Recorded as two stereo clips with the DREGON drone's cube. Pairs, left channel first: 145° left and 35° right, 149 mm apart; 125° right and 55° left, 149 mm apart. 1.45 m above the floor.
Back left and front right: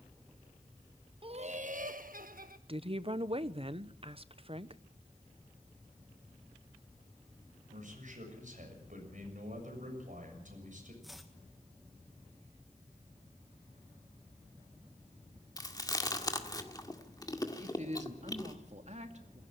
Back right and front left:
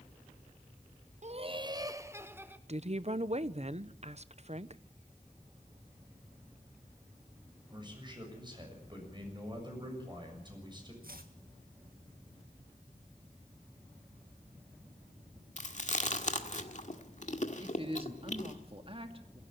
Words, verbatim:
Did he run away then? Asked Frank. Mercer shook his head, but made no other reply until we stood. If it is an unlawful act,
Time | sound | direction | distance
1.2 | laughter | 20° left | 0.5 m
2.7 | a woman speaking | 15° left | 0.8 m
7.7 | a man speaking | 5° right | 7 m
11.0 | chopping | 55° left | 1.8 m
15.6 | chewing | 150° right | 1.8 m
17.6 | a woman speaking | 5° left | 2 m